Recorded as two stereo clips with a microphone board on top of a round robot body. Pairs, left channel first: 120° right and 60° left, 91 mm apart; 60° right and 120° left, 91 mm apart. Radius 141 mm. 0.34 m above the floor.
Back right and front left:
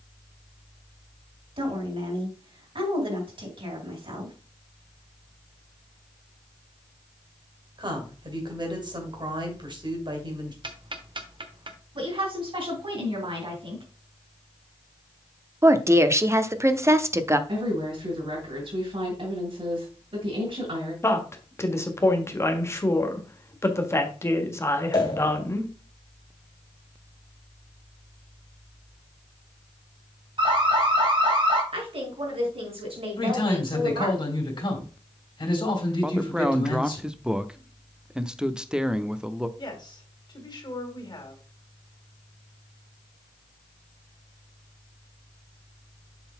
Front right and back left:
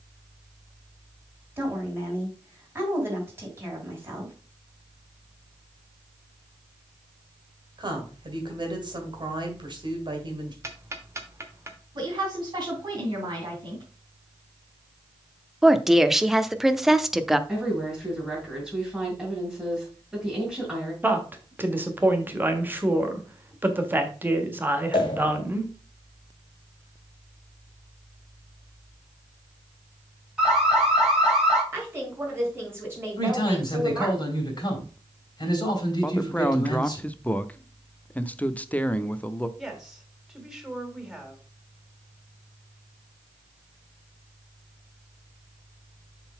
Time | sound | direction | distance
1.6 | a woman speaking | 55° left | 4 m
7.8 | a woman speaking | 90° left | 3 m
10.6 | ticking | 65° left | 1.3 m
11.9 | a woman speaking | 85° left | 3.5 m
15.6 | a woman speaking | 35° left | 0.9 m
17.5 | a woman speaking | 35° left | 4 m
21.0 | a woman speaking | 175° right | 1.7 m
24.9 | a pop | 85° right | 2.5 m
30.4 | an alarm | 40° left | 4.5 m
31.7 | a woman speaking | 55° left | 4 m
33.2 | a man speaking | 95° right | 3 m
36.0 | a man speaking | 10° right | 0.8 m
39.6 | a woman speaking | 155° right | 2.5 m